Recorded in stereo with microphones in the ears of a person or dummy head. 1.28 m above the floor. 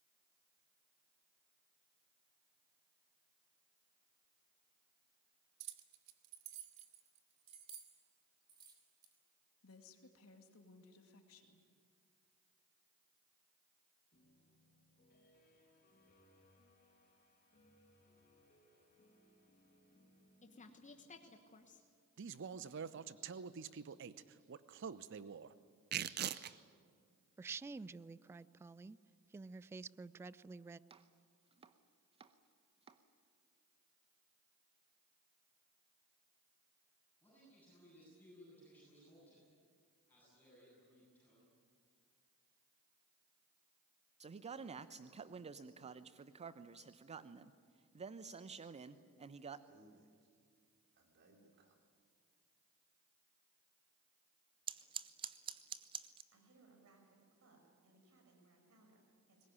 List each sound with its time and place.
5.6 s keys jangling: 70° right (ahead or behind), 1.8 m; by 9.1 s 20° right (ahead or behind), 4.5 m
9.6 s a woman speaking: 75° left (ahead or behind), 2.5 m
14.1 s a piano: 40° left (ahead or behind), 5.5 m
20.4 s a woman speaking: 40° left (ahead or behind), 1.3 m
22.2 s a man speaking: 60° right (ahead or behind), 0.9 m
25.9 s tearing paper: 45° right (ahead or behind), 0.6 m
27.4 s a woman speaking: 15° right (ahead or behind), 0.5 m
30.9 s chopping: 25° right (ahead or behind), 0.8 m
37.2 s a man speaking: 10° left (ahead or behind), 9.5 m
44.2 s a man speaking: 30° right (ahead or behind), 0.9 m
49.7 s a man speaking: 55° right (ahead or behind), 3.5 m
54.7 s scissors: 20° right (ahead or behind), 0.5 m
56.3 s a woman speaking: 70° right (ahead or behind), 6 m